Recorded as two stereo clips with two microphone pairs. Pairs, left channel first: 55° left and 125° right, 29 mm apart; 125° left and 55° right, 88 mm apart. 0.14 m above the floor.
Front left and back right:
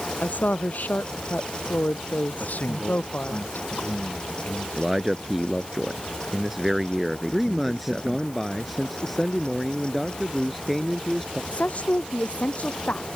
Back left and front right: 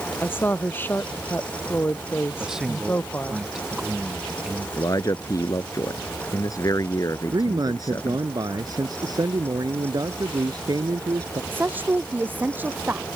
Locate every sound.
0.2 s a woman speaking: 60° left
2.4 s a man speaking: 30° left
4.8 s a man speaking: 155° left
7.3 s a man speaking: 35° right
11.5 s a woman speaking: 15° left